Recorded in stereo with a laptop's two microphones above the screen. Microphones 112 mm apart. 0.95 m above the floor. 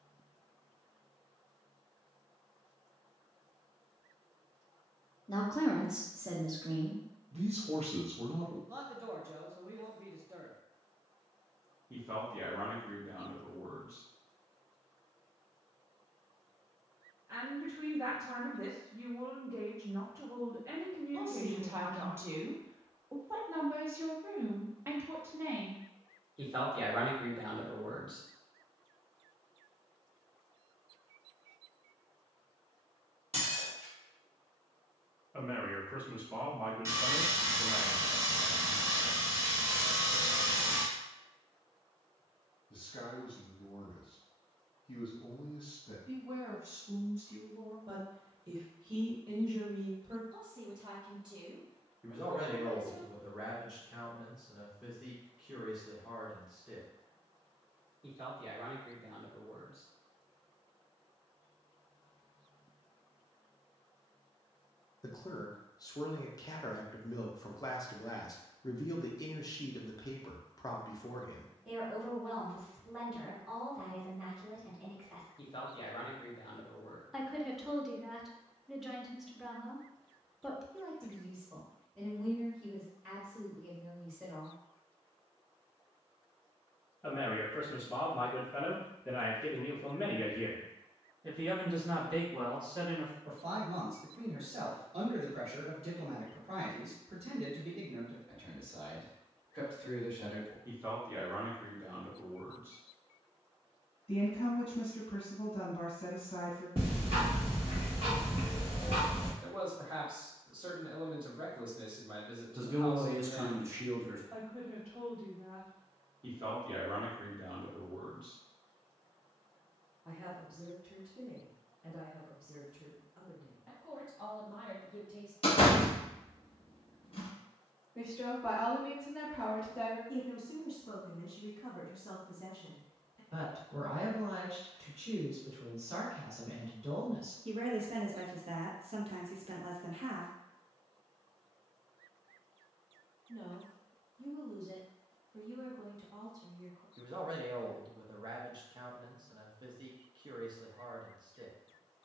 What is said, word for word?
Now, Clarence, said Miss Green. These horses were not... Lock the door, Joe, so we won't be disturbed. He felt the ironic ring down of her words. And between that time and this, you will engage not to hold any communication with my daughter. To? What number is your room, and what name? He felt the ironic ring down of her words. A merrier Christmas, Bob, my good fellow. Good night. The sky was enormous. He was only a speck. Beware of spoons, dear Laura, but if he injure me per... I'll see what I can do. He was already old, with a ravaged countenance and a physique curiously hard and stiff. He felt the ironic ring down of her words. The clerk, swirling a cataract of milk from glass to glass, revealed the inner sheet of the paper, propped before him. They are overwhelmed with splendor. All that is immaculate and inaccessible. He felt the ironic ring down of her words. I could have told you that, rejoined Mister Brownlow. But he liked to be useful, but in Weir he was absolutely of no use at all. A merrier Christmas, Bob, my good fellow, than I have given you for many a year. If the oven does not bake well, set in a... For five months, the Queen herself, under the pressure of diplomatic proprieties, pretended to be ignorant of... I turned aside, crept through the shattered... He felt the ironic ring down of her words. The income which Mister Percival Dunbar set aside for... There was, perhaps, a certain element of recklessness in my visit to the house. The Gilroy is trying to shield her... I could have told you that. He felt the ironic ring down of her words. I have observed her today, and I have observed her the other day. At court, all admired the good taste. They strove by all the means in their power to divert... He had no sooner spoken than she recovered her self-possession. But were I obliged to choose between sarcasm and dullness... He rarely spent as much as that. Sometimes he spent less than half. No, you will lose it, for you are going to alter your... He was already old, with a ravaged countenance and a physique curiously hard and stiff.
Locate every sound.
5.3 s a woman speaking: 40° left (ahead or behind), 0.6 m; by 7.0 s 45° right (ahead or behind), 1.1 m
7.3 s a man speaking: 75° right (ahead or behind), 0.8 m
8.7 s a man speaking: 25° right (ahead or behind), 0.6 m
11.9 s a man speaking: 25° right (ahead or behind), 0.6 m
17.3 s a woman speaking: 30° right (ahead or behind), 0.5 m
21.1 s a woman speaking: 20° right (ahead or behind), 0.6 m
26.4 s a man speaking: 40° right (ahead or behind), 1.1 m
33.3 s dishes clattering: 70° right (ahead or behind), 1.0 m
35.3 s a man speaking: 15° right (ahead or behind), 0.6 m
36.9 s sawing: 25° right (ahead or behind), 0.6 m
42.7 s a man speaking: 50° left (ahead or behind), 0.6 m
46.1 s a woman speaking: 25° right (ahead or behind), 1.4 m
47.9 s a woman speaking: 40° right (ahead or behind), 1.3 m
50.3 s a woman speaking: 45° right (ahead or behind), 1.0 m
52.0 s a man speaking: 5° right (ahead or behind), 0.6 m
58.0 s a man speaking: 65° right (ahead or behind), 1.6 m
65.0 s a man speaking: 35° left (ahead or behind), 0.5 m
71.7 s a woman speaking: 5° right (ahead or behind), 1.0 m
75.4 s a man speaking: 50° left (ahead or behind), 0.6 m
77.1 s a woman speaking: centre (ahead or behind), 0.6 m
80.7 s a woman speaking: 20° right (ahead or behind), 1.0 m
87.0 s a man speaking: 15° left (ahead or behind), 0.7 m
91.2 s a man speaking: 45° right (ahead or behind), 1.0 m
93.2 s a man speaking: 65° right (ahead or behind), 1.5 m
98.3 s a man speaking: 55° right (ahead or behind), 1.4 m
100.7 s a man speaking: 20° right (ahead or behind), 0.8 m
104.1 s a woman speaking: 55° left (ahead or behind), 1.0 m
106.8 s ticking: 60° right (ahead or behind), 1.2 m
109.4 s a man speaking: 45° right (ahead or behind), 1.2 m
112.5 s a man speaking: 25° right (ahead or behind), 0.6 m
114.3 s a woman speaking: 45° right (ahead or behind), 1.2 m
116.2 s a man speaking: 45° right (ahead or behind), 1.1 m
120.0 s a woman speaking: 10° right (ahead or behind), 0.6 m
123.7 s a woman speaking: 10° right (ahead or behind), 1.3 m
125.4 s a door slam: 55° left (ahead or behind), 0.5 m
128.0 s a woman speaking: 5° left (ahead or behind), 0.8 m
130.1 s a woman speaking: 30° left (ahead or behind), 0.7 m
133.3 s a woman speaking: 80° right, 1.5 m
137.4 s a woman speaking: 65° right (ahead or behind), 0.6 m
143.3 s a woman speaking: 30° right (ahead or behind), 0.8 m
147.0 s a man speaking: 40° right (ahead or behind), 0.6 m